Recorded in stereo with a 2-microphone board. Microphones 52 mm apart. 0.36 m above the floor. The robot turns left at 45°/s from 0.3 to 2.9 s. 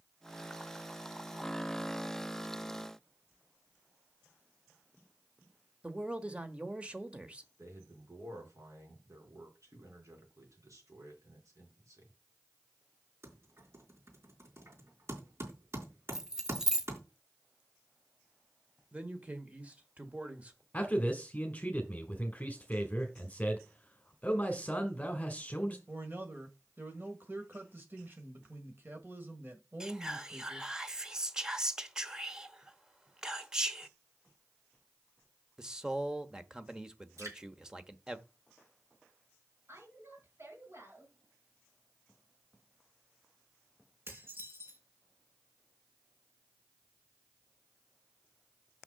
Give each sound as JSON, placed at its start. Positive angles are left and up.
{"t": 5.8, "sound": "a man speaking", "side_deg": -20, "distance_m": 1.1}
{"t": 7.6, "sound": "a man speaking", "side_deg": -70, "distance_m": 5.0}
{"t": 13.2, "sound": "typing on a keyboard", "side_deg": -55, "distance_m": 4.5}
{"t": 16.1, "sound": "keys jangling", "side_deg": -10, "distance_m": 1.1}
{"t": 18.9, "sound": "a man speaking", "side_deg": -25, "distance_m": 1.3}
{"t": 20.7, "sound": "a man speaking", "side_deg": 25, "distance_m": 1.6}
{"t": 25.9, "sound": "a man speaking", "side_deg": -40, "distance_m": 1.9}
{"t": 29.8, "sound": "whispering", "side_deg": -10, "distance_m": 0.9}
{"t": 35.6, "sound": "a man speaking", "side_deg": -10, "distance_m": 0.8}
{"t": 37.2, "sound": "dripping", "side_deg": -65, "distance_m": 4.5}
{"t": 39.7, "sound": "a woman speaking", "side_deg": -50, "distance_m": 5.0}
{"t": 44.1, "sound": "dishes clattering", "side_deg": -45, "distance_m": 4.5}